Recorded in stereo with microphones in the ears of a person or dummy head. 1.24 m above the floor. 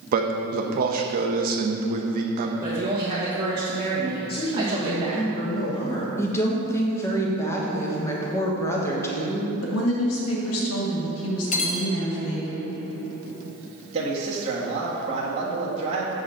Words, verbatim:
But the posh girl listened with the... Um, but if you only had the courage to marry me, I took it back. You don't think very badly of my poor brother, do you? But when the newspapers told me he was the only man for me... Debbie's sister-in-law brought a bundle of dry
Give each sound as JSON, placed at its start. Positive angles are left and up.
{"t": 0.1, "sound": "a man speaking", "side_deg": -50, "distance_m": 0.9}
{"t": 2.6, "sound": "a man speaking", "side_deg": -30, "distance_m": 1.3}
{"t": 4.3, "sound": "a man speaking", "side_deg": 30, "distance_m": 1.0}
{"t": 6.2, "sound": "a woman speaking", "side_deg": 15, "distance_m": 1.2}
{"t": 9.6, "sound": "a woman speaking", "side_deg": 75, "distance_m": 2.0}
{"t": 11.5, "sound": "cutlery clinking", "side_deg": 45, "distance_m": 0.7}
{"t": 13.9, "sound": "a man speaking", "side_deg": -40, "distance_m": 1.9}